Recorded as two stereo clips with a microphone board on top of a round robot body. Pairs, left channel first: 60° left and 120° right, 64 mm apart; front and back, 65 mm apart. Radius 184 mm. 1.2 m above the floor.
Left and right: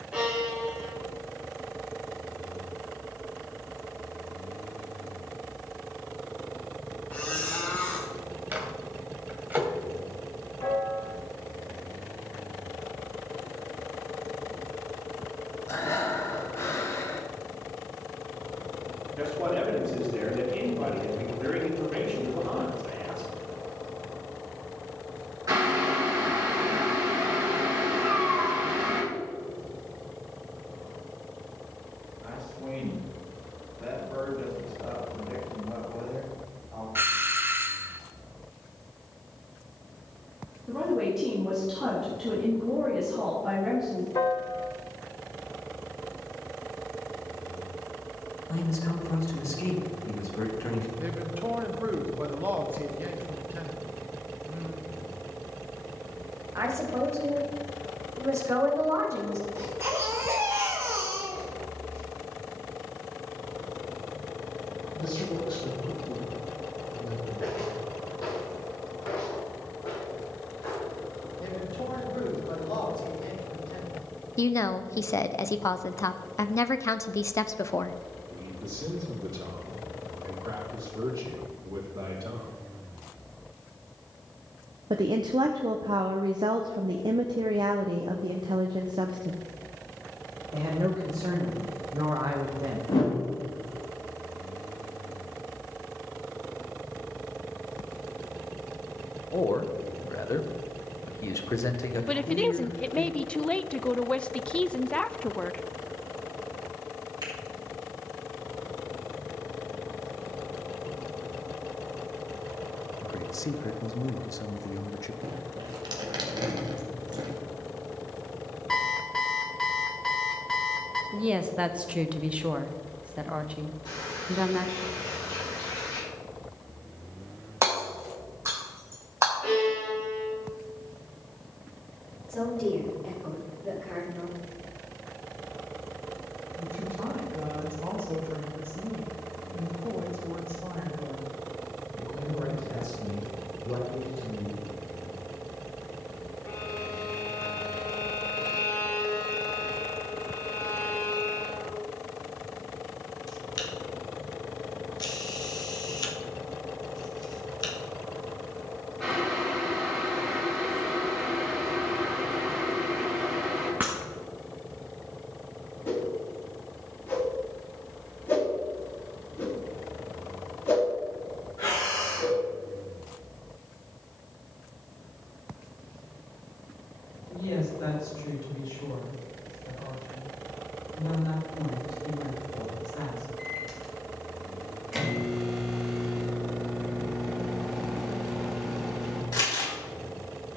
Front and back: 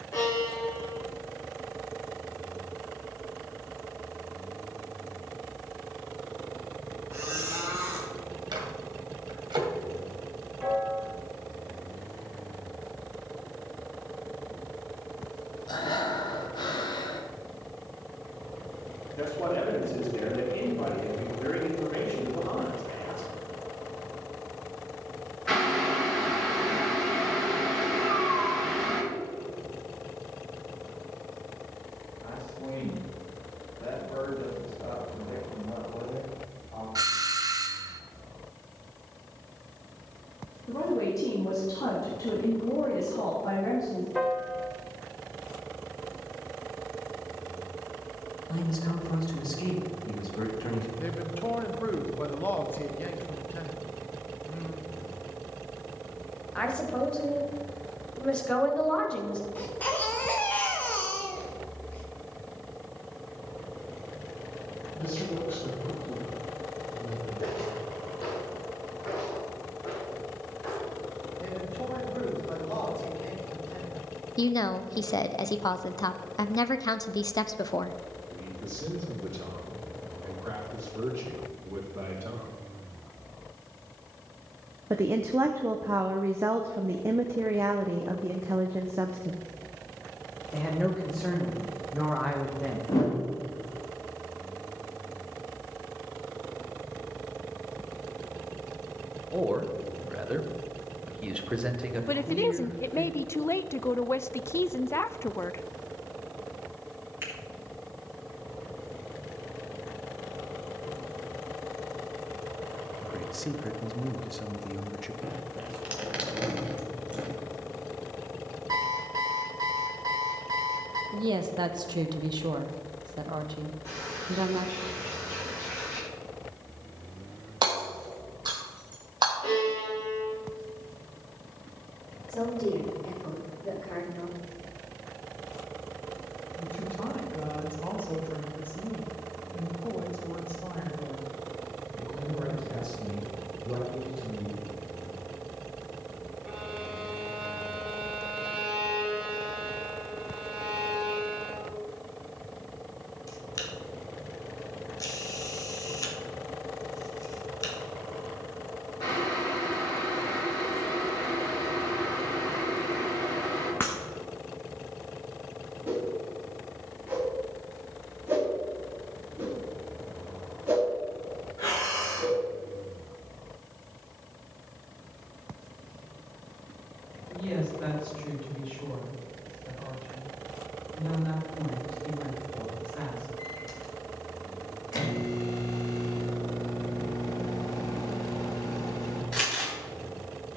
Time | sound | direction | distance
0.1 | a violin | 45° right | 3 m
7.1 | a squeak | 125° left | 2 m
8.5 | a microwave | 175° left | 1.9 m
10.6 | a piano | 90° left | 4.5 m
15.7 | breathing | 5° left | 1.0 m
19.2 | a man speaking | 40° right | 5 m
25.5 | boiling | 80° right | 3 m
28.0 | a cat meowing | 20° right | 4 m
32.2 | a man speaking | 30° right | 3.5 m
37.0 | a doorbell | 175° right | 0.8 m
40.7 | a woman speaking | 40° right | 2 m
44.1 | a piano | 90° left | 1.3 m
48.5 | a man speaking | 15° left | 2.5 m
51.0 | a man speaking | 60° right | 1.3 m
56.5 | a woman speaking | 75° right | 1.8 m
59.5 | a baby crying | 65° right | 0.9 m
65.0 | a man speaking | 60° left | 2 m
67.4 | footsteps | 5° right | 1.9 m
71.4 | a man speaking | 55° left | 3 m
74.4 | a woman speaking | 20° left | 0.7 m
78.3 | a man speaking | 125° right | 2.5 m
84.9 | a woman speaking | 125° right | 0.6 m
90.5 | a man speaking | 85° right | 1.0 m
92.9 | a whoosh | 35° left | 1.5 m
99.3 | a man speaking | 105° left | 1.0 m
102.1 | a woman speaking | 5° right | 0.5 m
107.2 | a finger snap | 120° right | 3 m
113.0 | a man speaking | 90° left | 0.8 m
115.2 | dripping | 105° right | 1.2 m
118.7 | an alarm clock | 140° left | 0.7 m
121.1 | a woman speaking | 165° left | 0.7 m
123.8 | a running tap | 50° left | 5 m
127.6 | hammering | 170° right | 1.2 m
129.4 | a violin | 5° right | 4 m
132.3 | a woman speaking | 20° right | 5 m
136.6 | a woman speaking | 65° right | 2 m
141.9 | a man speaking | 105° left | 3 m
146.5 | a violin | 100° left | 3 m
153.3 | a camera shutter | 40° left | 1.5 m
159.0 | boiling | 25° right | 4.5 m
163.8 | breaking glass | 55° right | 0.5 m
165.9 | a whoosh | 115° left | 1.9 m
171.6 | breathing | 35° left | 5.5 m
177.3 | a woman speaking | 70° left | 5.5 m
183.4 | a microwave | 35° right | 1.9 m
189.3 | crumpling | 80° left | 5 m